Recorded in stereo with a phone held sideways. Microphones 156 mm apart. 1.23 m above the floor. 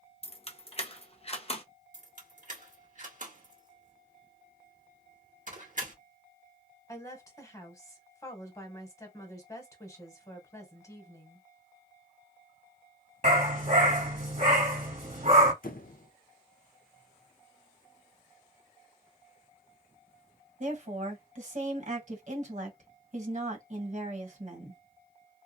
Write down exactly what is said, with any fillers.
I left the house, followed by my stepmother's best wishes for a pleasant evening. Therefore, the same active intellect is not in various men.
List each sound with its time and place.
0.2 s keys jangling: 40° left (ahead or behind), 0.7 m
1.9 s keys jangling: 55° right (ahead or behind), 1.2 m
6.9 s a woman speaking: 20° left (ahead or behind), 1.2 m
13.2 s a dog barking: 55° right (ahead or behind), 1.6 m
15.6 s a squeak: 65° left (ahead or behind), 0.6 m
20.6 s a woman speaking: 55° right (ahead or behind), 1.6 m